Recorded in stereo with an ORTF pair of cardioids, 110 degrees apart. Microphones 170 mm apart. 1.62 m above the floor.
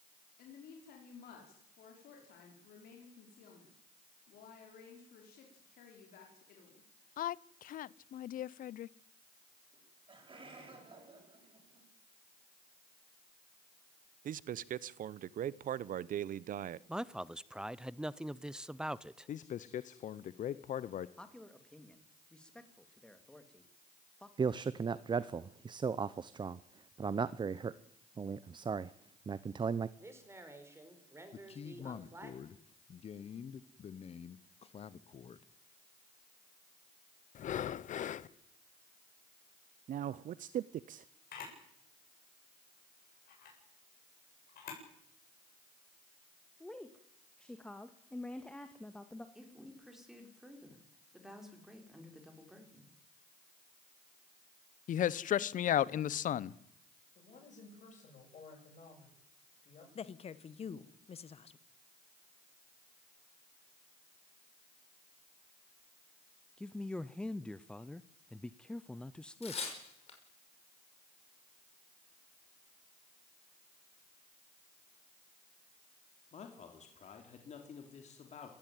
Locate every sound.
0.4 s a woman speaking: 65° left, 5 m
7.2 s a woman speaking: 55° left, 0.7 m
9.7 s laughter: 30° right, 8 m
14.2 s a man speaking: 55° right, 0.9 m
16.9 s a man speaking: 5° right, 0.5 m
19.3 s a man speaking: 50° left, 0.8 m
21.2 s a man speaking: 5° left, 3 m
24.4 s a man speaking: 25° right, 0.7 m
30.0 s a man speaking: 15° right, 4.5 m
31.3 s a man speaking: 35° left, 1.1 m
37.4 s breathing: 50° left, 0.9 m
39.9 s a man speaking: 50° right, 0.6 m
41.3 s a camera shutter: 65° left, 8.5 m
46.6 s a woman speaking: 5° left, 1.6 m
49.4 s a woman speaking: straight ahead, 5.5 m
54.9 s a man speaking: 50° left, 0.9 m
57.1 s a woman speaking: 45° left, 9.5 m
60.0 s a woman speaking: 35° left, 1.5 m
66.6 s a man speaking: 5° left, 0.7 m
69.4 s tearing paper: 35° left, 6 m
76.3 s a man speaking: 45° left, 3 m